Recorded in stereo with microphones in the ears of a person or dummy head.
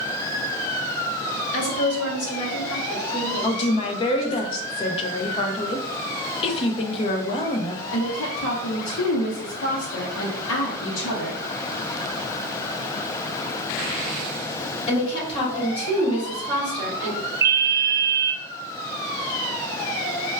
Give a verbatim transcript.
I suppose we're Mister Ravenpath. I'll do my very best, said Jerry heartily. If you think you're well enough. And they kept talking to Missus Foster and at each other. And they kept talking to Missus Foster and...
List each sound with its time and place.
1.5 s a woman speaking: 45° left (ahead or behind), 1.1 m
3.4 s a woman speaking: 30° left (ahead or behind), 0.6 m
7.9 s a woman speaking: 80° left, 0.7 m
14.9 s a woman speaking: 35° left (ahead or behind), 1.6 m
17.4 s a ringtone: 15° right (ahead or behind), 0.6 m